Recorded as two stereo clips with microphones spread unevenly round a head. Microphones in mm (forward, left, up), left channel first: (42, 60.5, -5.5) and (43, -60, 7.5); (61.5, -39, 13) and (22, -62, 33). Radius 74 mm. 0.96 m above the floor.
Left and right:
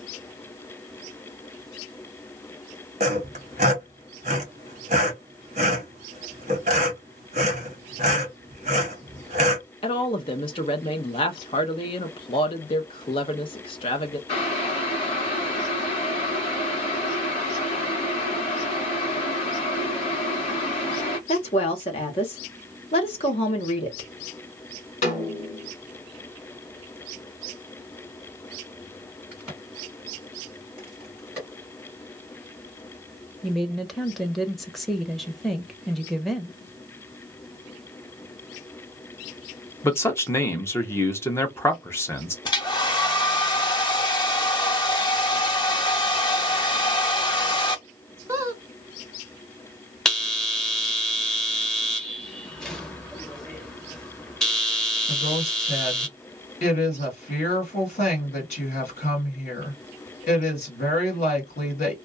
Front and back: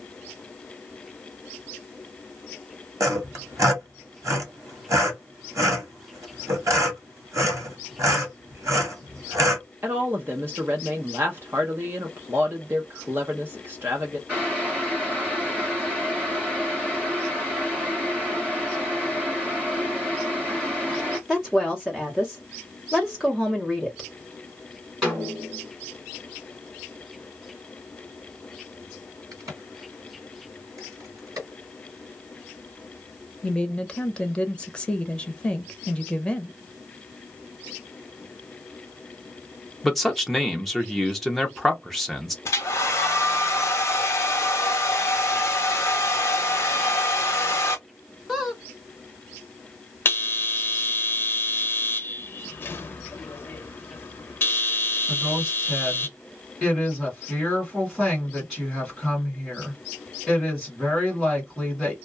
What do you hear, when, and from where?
3.0 s sawing: 140° right, 0.9 m
9.8 s a woman speaking: 145° left, 0.5 m
14.3 s boiling: 125° left, 1.1 m
21.3 s a woman speaking: 110° left, 1.0 m
25.0 s a snare drum: 110° left, 1.7 m
29.3 s a crack: 175° right, 1.7 m
33.4 s a woman speaking: 10° left, 0.6 m
39.8 s a man speaking: 70° left, 0.6 m
42.5 s a hair dryer: 55° left, 0.6 m
48.3 s a squeak: 120° right, 0.6 m
50.0 s a bell: 5° right, 0.7 m
55.1 s a woman speaking: 115° left, 1.7 m